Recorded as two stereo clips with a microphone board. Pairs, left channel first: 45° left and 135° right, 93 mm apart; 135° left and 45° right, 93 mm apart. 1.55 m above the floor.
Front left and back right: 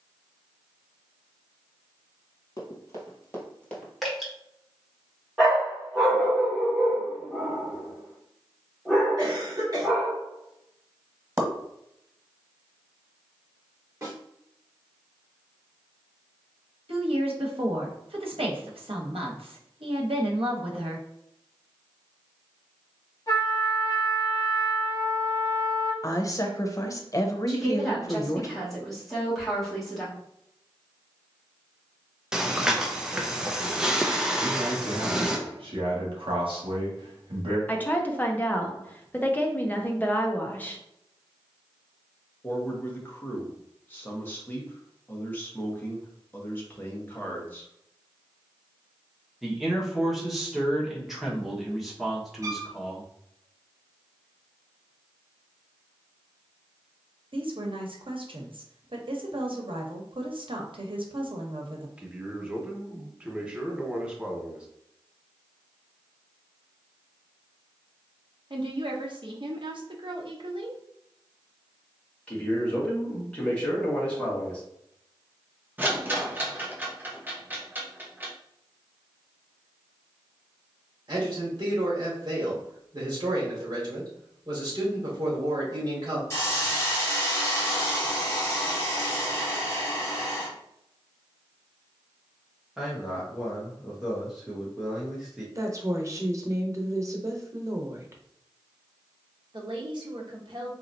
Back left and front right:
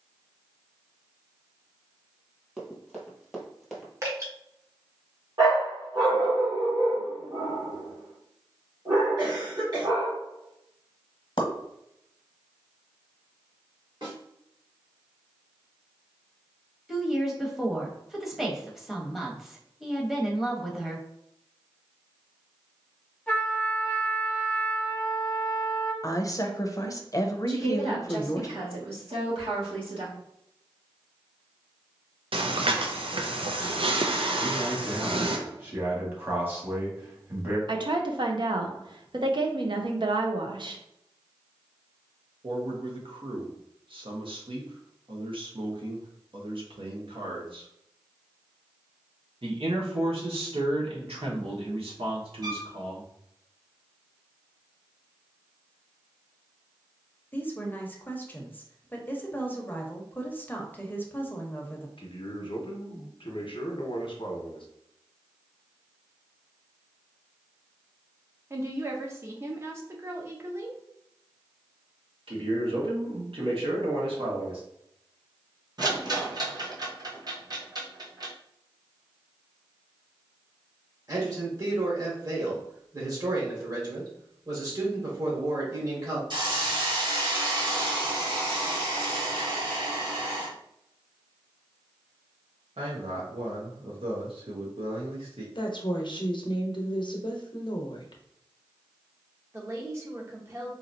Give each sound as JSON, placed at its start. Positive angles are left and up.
{"t": 2.6, "sound": "running footsteps", "azimuth_deg": 40, "distance_m": 1.8}
{"t": 4.0, "sound": "dripping", "azimuth_deg": -45, "distance_m": 1.3}
{"t": 5.4, "sound": "a dog barking", "azimuth_deg": -55, "distance_m": 1.6}
{"t": 9.2, "sound": "a cough", "azimuth_deg": -85, "distance_m": 2.0}
{"t": 11.4, "sound": "a pop", "azimuth_deg": 160, "distance_m": 1.1}
{"t": 14.0, "sound": "a snare drum", "azimuth_deg": -80, "distance_m": 2.0}
{"t": 16.9, "sound": "a woman speaking", "azimuth_deg": -130, "distance_m": 1.0}
{"t": 23.3, "sound": "a trumpet", "azimuth_deg": 60, "distance_m": 1.2}
{"t": 26.0, "sound": "a woman speaking", "azimuth_deg": 90, "distance_m": 0.7}
{"t": 27.5, "sound": "a woman speaking", "azimuth_deg": -45, "distance_m": 1.9}
{"t": 32.3, "sound": "breathing", "azimuth_deg": -50, "distance_m": 0.6}
{"t": 34.4, "sound": "a man speaking", "azimuth_deg": -110, "distance_m": 1.5}
{"t": 37.7, "sound": "a woman speaking", "azimuth_deg": -25, "distance_m": 0.7}
{"t": 42.4, "sound": "a man speaking", "azimuth_deg": -25, "distance_m": 1.1}
{"t": 49.4, "sound": "a man speaking", "azimuth_deg": -50, "distance_m": 1.4}
{"t": 52.4, "sound": "a violin", "azimuth_deg": -85, "distance_m": 0.7}
{"t": 57.3, "sound": "a woman speaking", "azimuth_deg": -155, "distance_m": 0.8}
{"t": 62.0, "sound": "a man speaking", "azimuth_deg": 145, "distance_m": 0.9}
{"t": 68.5, "sound": "a woman speaking", "azimuth_deg": -105, "distance_m": 0.9}
{"t": 72.3, "sound": "a man speaking", "azimuth_deg": -30, "distance_m": 1.5}
{"t": 75.8, "sound": "a rattle", "azimuth_deg": -70, "distance_m": 0.8}
{"t": 81.1, "sound": "a man speaking", "azimuth_deg": -90, "distance_m": 1.9}
{"t": 86.3, "sound": "a hiss", "azimuth_deg": -15, "distance_m": 1.5}
{"t": 92.8, "sound": "a man speaking", "azimuth_deg": -50, "distance_m": 0.9}
{"t": 95.5, "sound": "a woman speaking", "azimuth_deg": 170, "distance_m": 0.8}
{"t": 99.5, "sound": "a woman speaking", "azimuth_deg": -105, "distance_m": 1.1}